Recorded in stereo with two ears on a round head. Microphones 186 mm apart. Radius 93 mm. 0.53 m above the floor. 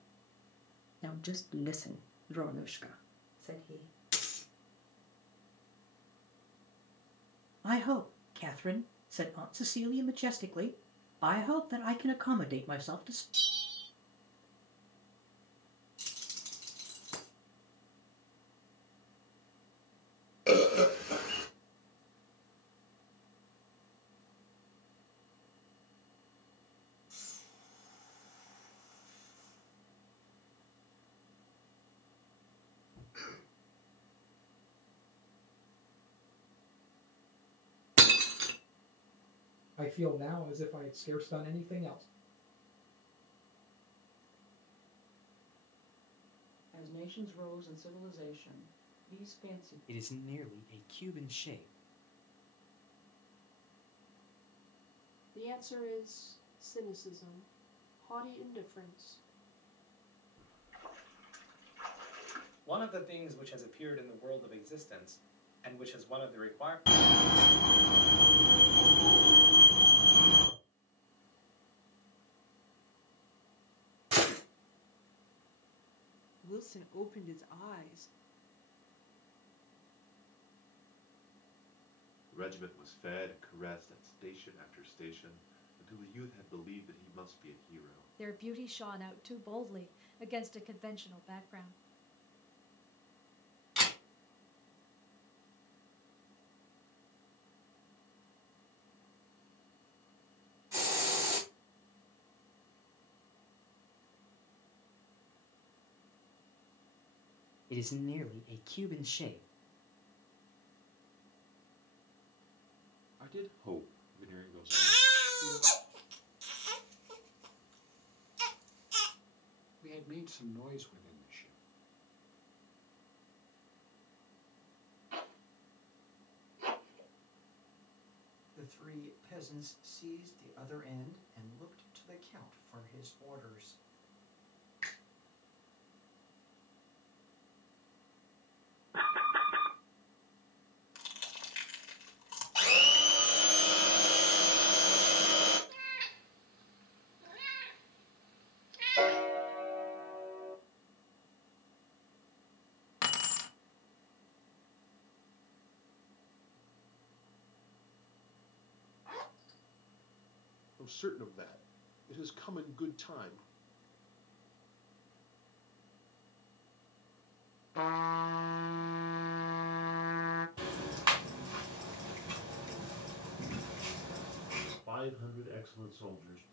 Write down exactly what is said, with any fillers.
"Now just listen, Drónushka," said he. "I hope, Catherine," said Aunt Cecilia majestically, "I hope that I can accommodate myself to..." I feel now as if I had scarce done anything else. As nations rose in civilization, these fancy... It is nearly a cube in shape. The answer is cynicism, haughty indifference. One of the things which has appeared in the world of existence, and which is one of the requirements... Wilson opened his eyes. The regiment was fed and caressed at station after station until the youth had believed that he must be a hero. Their beauty shone out too boldly against a conventional background. It is nearly a cube in shape. I did hope, Veneering goes on. We had made some noise within the ship. The three peasants seized the other end and looked to the Count for his orders. I'm certain of that. It has come in good time. Five hundred excellent soldiers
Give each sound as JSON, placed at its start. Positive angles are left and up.
{"t": 1.0, "sound": "a woman speaking", "side_deg": 20, "distance_m": 0.8}
{"t": 4.1, "sound": "a dropped coin", "side_deg": 55, "distance_m": 1.3}
{"t": 7.6, "sound": "a man speaking", "side_deg": -25, "distance_m": 0.7}
{"t": 13.3, "sound": "a bell", "side_deg": -20, "distance_m": 3.5}
{"t": 16.0, "sound": "keys jangling", "side_deg": 15, "distance_m": 3.0}
{"t": 20.5, "sound": "a bird", "side_deg": 5, "distance_m": 1.7}
{"t": 27.1, "sound": "breathing", "side_deg": 15, "distance_m": 3.0}
{"t": 33.1, "sound": "a cough", "side_deg": 5, "distance_m": 4.0}
{"t": 38.0, "sound": "breaking glass", "side_deg": -60, "distance_m": 0.5}
{"t": 39.8, "sound": "a man speaking", "side_deg": -30, "distance_m": 3.5}
{"t": 46.7, "sound": "a woman speaking", "side_deg": 20, "distance_m": 1.7}
{"t": 49.9, "sound": "a man speaking", "side_deg": 30, "distance_m": 0.8}
{"t": 55.4, "sound": "a woman speaking", "side_deg": 20, "distance_m": 0.9}
{"t": 60.4, "sound": "a splash", "side_deg": -15, "distance_m": 2.5}
{"t": 62.7, "sound": "a man speaking", "side_deg": 5, "distance_m": 2.5}
{"t": 66.9, "sound": "a fire alarm", "side_deg": 35, "distance_m": 2.0}
{"t": 74.1, "sound": "a gunshot", "side_deg": -30, "distance_m": 1.8}
{"t": 76.4, "sound": "a woman speaking", "side_deg": 40, "distance_m": 0.8}
{"t": 82.3, "sound": "a man speaking", "side_deg": 30, "distance_m": 1.2}
{"t": 88.2, "sound": "a woman speaking", "side_deg": 0, "distance_m": 0.8}
{"t": 93.8, "sound": "a camera shutter", "side_deg": 0, "distance_m": 3.5}
{"t": 100.7, "sound": "a hiss", "side_deg": -15, "distance_m": 2.5}
{"t": 107.7, "sound": "a man speaking", "side_deg": 20, "distance_m": 0.7}
{"t": 113.2, "sound": "a man speaking", "side_deg": -20, "distance_m": 0.9}
{"t": 114.7, "sound": "a baby crying", "side_deg": -30, "distance_m": 1.1}
{"t": 119.8, "sound": "a man speaking", "side_deg": 0, "distance_m": 1.8}
{"t": 125.1, "sound": "a zipper", "side_deg": -40, "distance_m": 1.1}
{"t": 128.6, "sound": "a man speaking", "side_deg": -5, "distance_m": 3.0}
{"t": 134.8, "sound": "a finger snap", "side_deg": -30, "distance_m": 3.0}
{"t": 138.9, "sound": "an alarm", "side_deg": -20, "distance_m": 0.8}
{"t": 140.9, "sound": "crushing", "side_deg": 65, "distance_m": 1.5}
{"t": 142.6, "sound": "a blender", "side_deg": 20, "distance_m": 2.0}
{"t": 145.7, "sound": "a cat meowing", "side_deg": -45, "distance_m": 0.6}
{"t": 149.0, "sound": "a piano", "side_deg": -5, "distance_m": 1.3}
{"t": 153.0, "sound": "keys jangling", "side_deg": 75, "distance_m": 1.1}
{"t": 159.1, "sound": "a zipper", "side_deg": 5, "distance_m": 2.0}
{"t": 160.8, "sound": "a man speaking", "side_deg": 25, "distance_m": 0.8}
{"t": 167.8, "sound": "a trumpet", "side_deg": 55, "distance_m": 0.6}
{"t": 170.6, "sound": "ticking", "side_deg": -25, "distance_m": 2.0}
{"t": 174.9, "sound": "a man speaking", "side_deg": -35, "distance_m": 1.8}